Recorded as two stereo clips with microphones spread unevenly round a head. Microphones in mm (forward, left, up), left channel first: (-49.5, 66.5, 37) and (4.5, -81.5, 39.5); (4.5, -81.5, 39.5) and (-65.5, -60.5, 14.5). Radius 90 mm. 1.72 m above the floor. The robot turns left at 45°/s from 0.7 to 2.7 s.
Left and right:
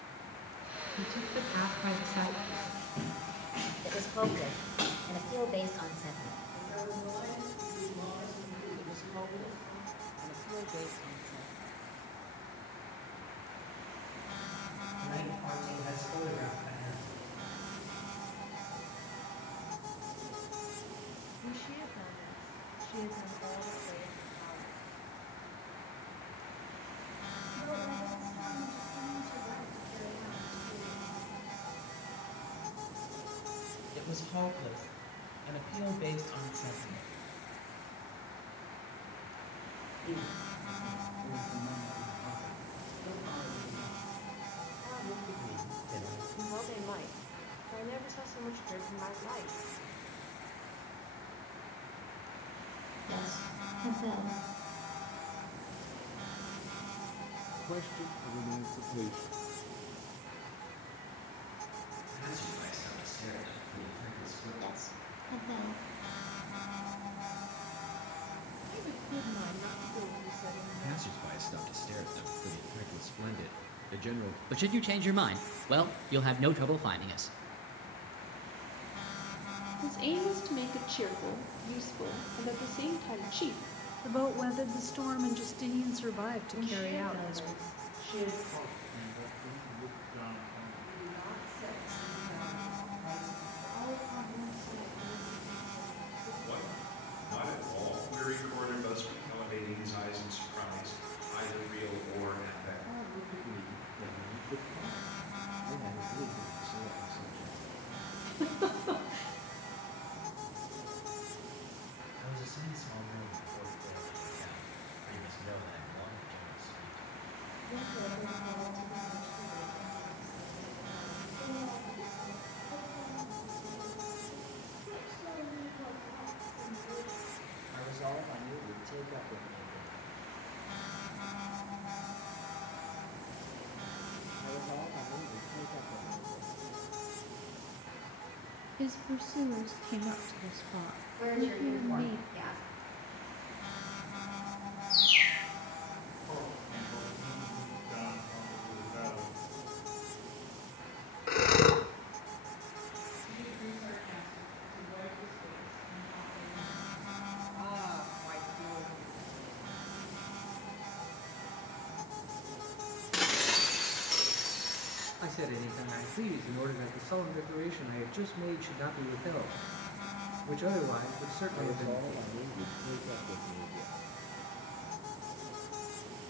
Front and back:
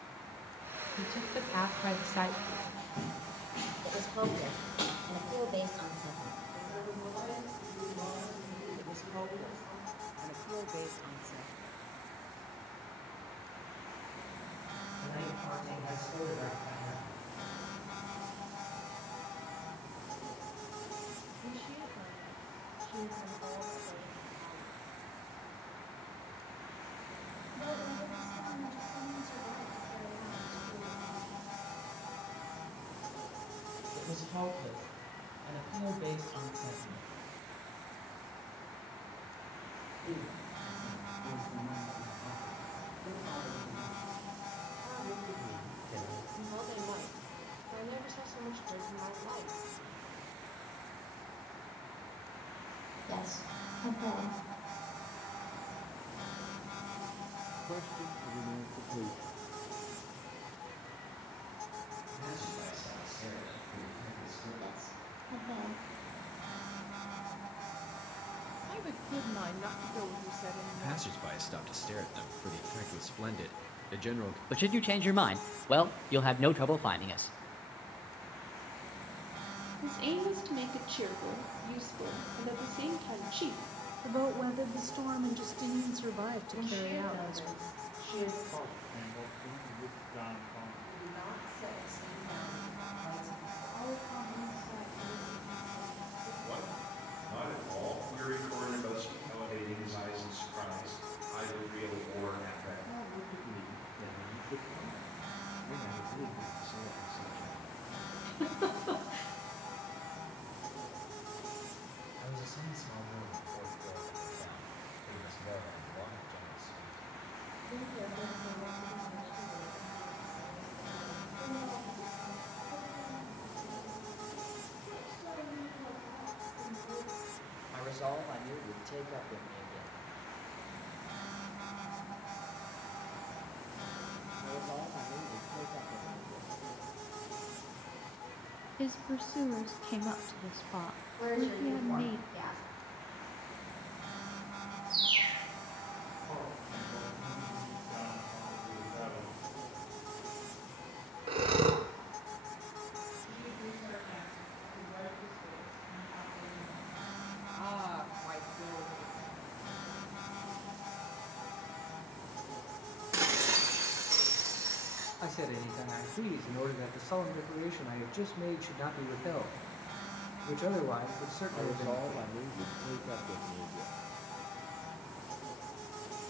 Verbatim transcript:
He took the path by the sidewalk. It was focused and a feel based on setting. It was focused and a feel based on setting. Tonight, Kanye has photographed Diana. He sheared Mona. Sheared him all the way from Hollywood. Well, then I guess we still need to plan to write to carry out his cruelty. It was focused and a feel based on setting. If, I said, there is a man in Hollywood, there are the rest. Kanye agreed, Taylor. Well, they might. But I never saw so much dirt in my life. Yes, but then... Question of emancipation. As you guys started staring at the fully printed script. Yes, but then... I have a good mind not to go with your set anymore. Passers-by stopped to stare at them, for the effect was splendid. The general... But should you change your mind, well, you'll have no trouble finding us. His aim was to make it cheerful, useful, and at the same time cheap. The boat weathered the storm and Justinian survived to when carry out elements, shared both. And what then would John Palmer? We do not set the same value on writing for all prominent side towards the future. What? Not at all. We recorded about speak elevating his eyes in surprise, either real or affect. Now look at me telling you the plot. I had a really good say on the subject. I was assigned a small room on the fourth floor of the hotel, for you must know that I belong in the general suite. Then he opened the door to the edge of the lake until his skin was alive. Then it all grew quiet. Everyone had to sit in silence, which slowly was waxing late. A resolve I knew would take up with me again. A resolve I knew would take up with me again. His pursuers came up to the spot. Where's your uniform? Made... he asked. Oh, and what then would John Palmer do without it? She grew sarcastic as he wiped his face and thought what he mused. Ah, quite so, Major. I said anything I please in order that the solemn declaration I have just made should not be withheld, which otherwise would certainly have been the case. A resolve I knew would take up with me again.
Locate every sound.
1.0 s a woman speaking: 20° right, 2.5 m; by 2.3 s 80° right, 2.5 m
2.4 s footsteps: 35° left, 7 m; by 4.8 s 5° left, 8.5 m
3.8 s a woman speaking: 165° right, 1.5 m
6.5 s a man speaking: 65° left, 9 m
8.8 s a woman speaking: 135° right, 0.8 m
15.0 s a man speaking: 45° left, 8 m
21.4 s a woman speaking: 145° left, 1.1 m
27.5 s a woman speaking: 45° right, 6.5 m
34.0 s a woman speaking: 135° left, 1.7 m
40.0 s a man speaking: 55° left, 4.5 m
44.8 s a man speaking: 145° right, 1.9 m
46.4 s a woman speaking: 175° right, 1.4 m
53.1 s a woman speaking: 55° right, 4.5 m
57.5 s a man speaking: 50° left, 0.6 m
62.1 s a man speaking: 85° left, 6 m
64.6 s a woman speaking: 125° left, 1.4 m
68.7 s a woman speaking: 105° right, 0.9 m
70.8 s a man speaking: 100° right, 0.6 m
74.5 s a man speaking: 90° right, 0.6 m
79.8 s a woman speaking: 175° left, 1.2 m
84.0 s a woman speaking: 160° right, 1.0 m
86.5 s a woman speaking: 20° right, 4.5 m
88.5 s a man speaking: 75° right, 1.8 m
90.8 s a woman speaking: 30° right, 4.5 m
93.6 s a woman speaking: 30° right, 2.5 m
96.4 s a man speaking: 70° left, 6 m
102.9 s a man speaking: 10° right, 2 m
108.2 s a giggle: 5° right, 1.6 m
112.2 s a man speaking: 45° right, 9 m
117.7 s a woman speaking: 60° left, 5.5 m
121.4 s a woman speaking: 5° left, 4.5 m
127.7 s a man speaking: 110° right, 2 m
134.4 s a man speaking: 60° left, 1.3 m
138.8 s a woman speaking: 60° right, 0.6 m
141.2 s a woman speaking: 35° right, 7 m
144.9 s a bird: 145° left, 0.7 m
146.2 s a man speaking: 35° left, 5.5 m
151.3 s breathing: 140° left, 0.5 m
153.2 s a woman speaking: 45° left, 7.5 m
157.5 s a woman speaking: 105° right, 1.9 m
163.1 s dishes clattering: 155° right, 0.7 m
165.2 s a man speaking: 40° right, 1.4 m
171.5 s a man speaking: 70° right, 0.8 m